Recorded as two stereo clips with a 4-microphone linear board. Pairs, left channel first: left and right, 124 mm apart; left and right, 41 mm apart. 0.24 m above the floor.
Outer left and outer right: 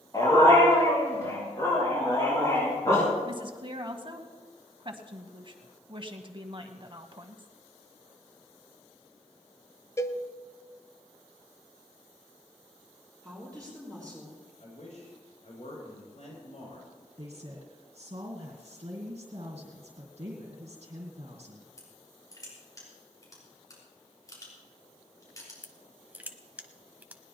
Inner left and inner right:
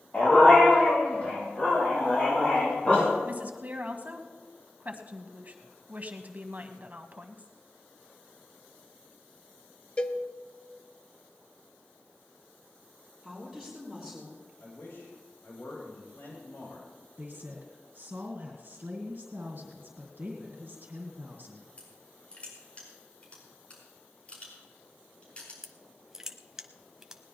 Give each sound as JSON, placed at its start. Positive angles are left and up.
{"t": 0.1, "sound": "a dog barking", "side_deg": 30, "distance_m": 7.0}
{"t": 3.2, "sound": "a woman speaking", "side_deg": -40, "distance_m": 1.5}
{"t": 10.0, "sound": "a cowbell", "side_deg": 25, "distance_m": 0.8}
{"t": 13.2, "sound": "a woman speaking", "side_deg": 10, "distance_m": 5.0}
{"t": 14.6, "sound": "a man speaking", "side_deg": 70, "distance_m": 7.5}
{"t": 17.2, "sound": "a woman speaking", "side_deg": -55, "distance_m": 2.5}
{"t": 21.8, "sound": "crushing", "side_deg": 30, "distance_m": 6.0}
{"t": 25.6, "sound": "crushing", "side_deg": -15, "distance_m": 1.0}